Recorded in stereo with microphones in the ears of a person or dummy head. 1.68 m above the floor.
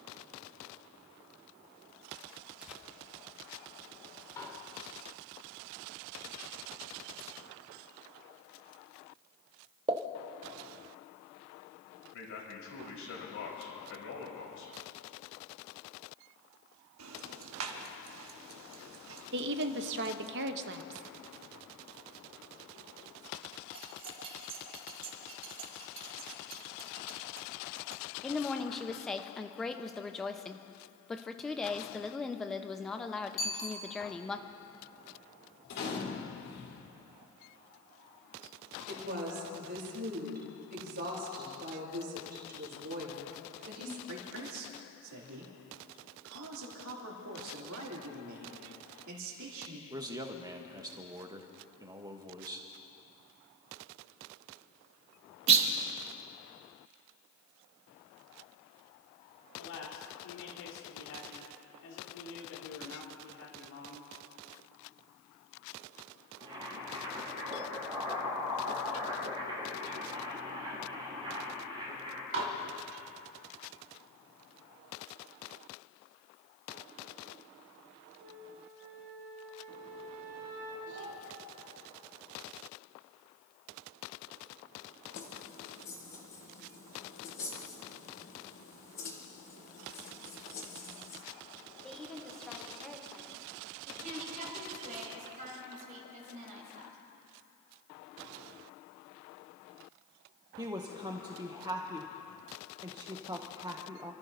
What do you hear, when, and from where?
2.6 s tearing paper: 5° right (ahead or behind), 1.3 m
4.4 s dishes clattering: 20° left (ahead or behind), 4.5 m
9.9 s a pop: 30° right (ahead or behind), 0.7 m
12.1 s a man speaking: 75° left (ahead or behind), 4.5 m
17.0 s ticking: 75° right (ahead or behind), 1.4 m
19.3 s a woman speaking: 60° right (ahead or behind), 0.9 m
23.7 s cutlery clinking: 55° right (ahead or behind), 2 m
28.2 s a woman speaking: 5° left (ahead or behind), 0.9 m
33.4 s a bicycle bell: 30° left (ahead or behind), 3.5 m
35.6 s a gunshot: 65° left (ahead or behind), 3.5 m
38.9 s a woman speaking: 50° right (ahead or behind), 3.5 m
44.1 s a man speaking: 75° right (ahead or behind), 3 m
49.9 s a man speaking: 20° right (ahead or behind), 1.1 m
55.5 s a clunk: 30° right (ahead or behind), 1.2 m
59.6 s a man speaking: 80° left, 4 m
66.4 s boiling: 25° right (ahead or behind), 6.5 m
72.3 s dishes clattering: 65° right (ahead or behind), 2.5 m
78.2 s a flute: 70° right (ahead or behind), 2.5 m
80.9 s a child speaking: 65° right (ahead or behind), 4 m
85.2 s keys jangling: 45° left (ahead or behind), 1.1 m
91.8 s a woman speaking: centre (ahead or behind), 3 m
93.9 s a woman speaking: 40° right (ahead or behind), 4.5 m
100.6 s a woman speaking: 15° right (ahead or behind), 0.6 m